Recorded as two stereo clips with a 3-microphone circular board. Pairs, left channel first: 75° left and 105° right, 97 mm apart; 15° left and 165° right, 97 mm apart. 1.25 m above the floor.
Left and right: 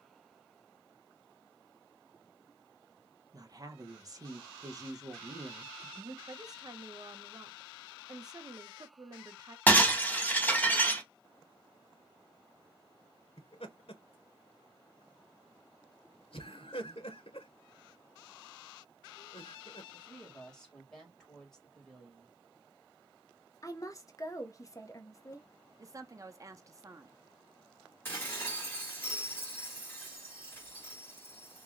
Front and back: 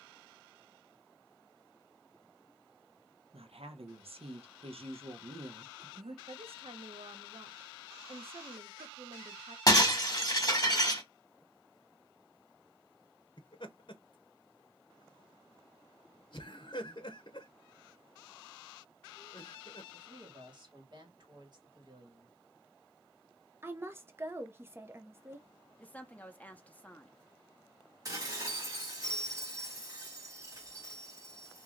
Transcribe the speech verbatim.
not having as he his usual meal. By this time they were on the rock, and suddenly Hook remembered Pat. The three of us went back towards the pavilion. I must go, he said earnestly. It's something I was asked to sign.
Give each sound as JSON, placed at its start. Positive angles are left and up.
{"t": 3.3, "sound": "a woman speaking", "azimuth_deg": -155, "distance_m": 1.0}
{"t": 6.3, "sound": "a woman speaking", "azimuth_deg": -155, "distance_m": 0.8}
{"t": 9.7, "sound": "breaking glass", "azimuth_deg": 10, "distance_m": 1.1}
{"t": 13.4, "sound": "laughter", "azimuth_deg": 55, "distance_m": 0.7}
{"t": 19.9, "sound": "a woman speaking", "azimuth_deg": 160, "distance_m": 1.9}
{"t": 23.6, "sound": "a woman speaking", "azimuth_deg": 130, "distance_m": 0.9}
{"t": 25.8, "sound": "a woman speaking", "azimuth_deg": -55, "distance_m": 0.5}
{"t": 28.1, "sound": "dishes clattering", "azimuth_deg": 145, "distance_m": 2.0}